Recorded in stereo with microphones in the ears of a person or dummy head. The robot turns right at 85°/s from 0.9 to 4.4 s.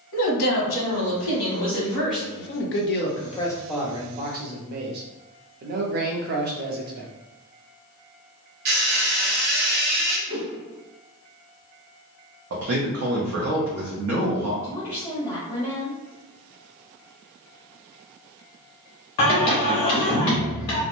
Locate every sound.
0.1 s a woman speaking: 75° left, 1.2 m; by 2.2 s 175° right, 1.2 m
2.4 s a man speaking: 65° left, 0.5 m; by 7.1 s 125° right, 0.5 m
8.7 s a squeak: 50° right (ahead or behind), 0.6 m
10.3 s a whoosh: 25° right (ahead or behind), 0.8 m
12.5 s a man speaking: 75° right (ahead or behind), 0.7 m
14.6 s a woman speaking: 10° right (ahead or behind), 1.2 m
19.2 s singing: 20° left (ahead or behind), 0.7 m